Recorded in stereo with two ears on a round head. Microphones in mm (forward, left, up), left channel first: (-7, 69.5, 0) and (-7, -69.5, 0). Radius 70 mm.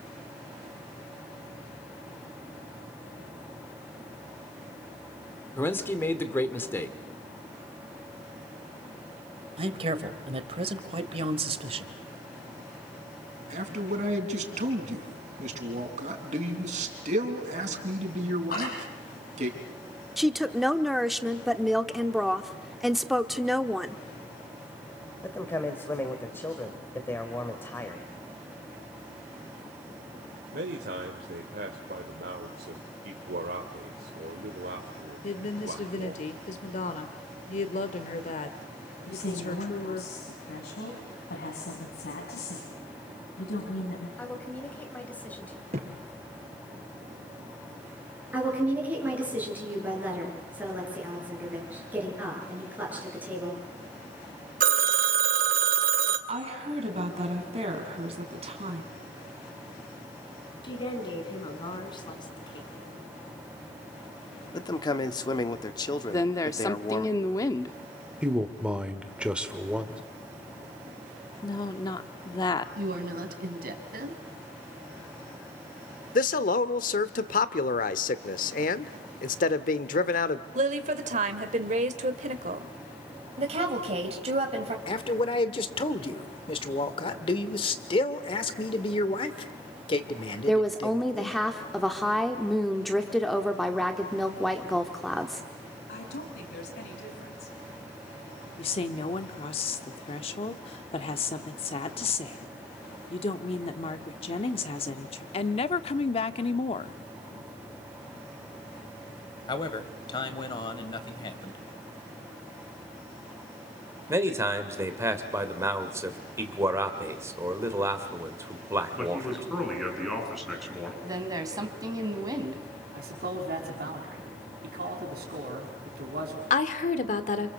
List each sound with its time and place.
5.6 s a man speaking: 15° left (ahead or behind), 1.8 m
9.6 s a woman speaking: 35° right (ahead or behind), 1.9 m
13.5 s a man speaking: 45° right (ahead or behind), 4 m
18.5 s chewing: 60° left (ahead or behind), 5.5 m
20.2 s a woman speaking: centre (ahead or behind), 1.1 m
25.2 s a man speaking: 15° left (ahead or behind), 1.9 m
30.5 s a man speaking: 60° right (ahead or behind), 2.0 m
35.2 s a woman speaking: 45° left (ahead or behind), 1.6 m
39.1 s a woman speaking: 70° left (ahead or behind), 4.5 m
44.2 s a woman speaking: 10° left (ahead or behind), 3.5 m
45.7 s a thud: 45° right (ahead or behind), 3 m
48.3 s a woman speaking: 10° right (ahead or behind), 10 m
54.6 s a phone ringing: 55° right (ahead or behind), 1.4 m
56.3 s a woman speaking: 40° right (ahead or behind), 4.5 m
60.6 s a woman speaking: 30° left (ahead or behind), 5 m
64.5 s a man speaking: 25° left (ahead or behind), 1.1 m
66.1 s a woman speaking: 20° left (ahead or behind), 0.9 m
68.2 s a man speaking: 5° right (ahead or behind), 1.3 m
71.4 s a woman speaking: 25° left (ahead or behind), 1.1 m
72.8 s a woman speaking: 65° right (ahead or behind), 3.5 m
76.2 s a man speaking: 55° left (ahead or behind), 1.2 m
80.5 s a woman speaking: 50° right (ahead or behind), 1.9 m
83.4 s a woman speaking: 40° right (ahead or behind), 3.5 m
84.9 s a man speaking: 35° left (ahead or behind), 1.8 m
90.5 s a woman speaking: centre (ahead or behind), 1.4 m
95.9 s a woman speaking: 75° left (ahead or behind), 4 m
98.6 s a woman speaking: 35° left (ahead or behind), 1.1 m
105.3 s a woman speaking: 35° left (ahead or behind), 0.8 m
109.5 s a man speaking: 30° left (ahead or behind), 2.5 m
114.1 s a man speaking: 20° right (ahead or behind), 2.5 m
119.0 s a man speaking: centre (ahead or behind), 7 m
121.0 s a woman speaking: 25° right (ahead or behind), 3 m
122.9 s a man speaking: 60° right (ahead or behind), 5.5 m
126.5 s a woman speaking: 50° left (ahead or behind), 1.7 m